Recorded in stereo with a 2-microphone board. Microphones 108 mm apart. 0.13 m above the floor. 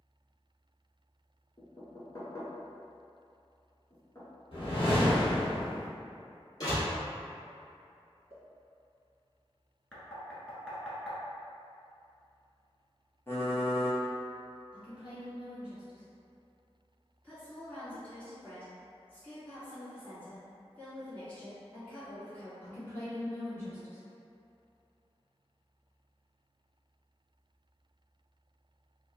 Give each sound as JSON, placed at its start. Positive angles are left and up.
{"t": 1.6, "sound": "knocking", "side_deg": 35, "distance_m": 1.2}
{"t": 4.5, "sound": "a whoosh", "side_deg": 55, "distance_m": 1.3}
{"t": 6.6, "sound": "a door slam", "side_deg": 35, "distance_m": 1.6}
{"t": 8.3, "sound": "a pop", "side_deg": -15, "distance_m": 1.6}
{"t": 9.9, "sound": "knocking", "side_deg": 10, "distance_m": 1.1}
{"t": 13.3, "sound": "typing on a keyboard", "side_deg": 20, "distance_m": 0.9}
{"t": 14.7, "sound": "a woman speaking", "side_deg": -10, "distance_m": 1.7}
{"t": 17.2, "sound": "a woman speaking", "side_deg": 15, "distance_m": 1.7}
{"t": 22.6, "sound": "a woman speaking", "side_deg": 25, "distance_m": 1.7}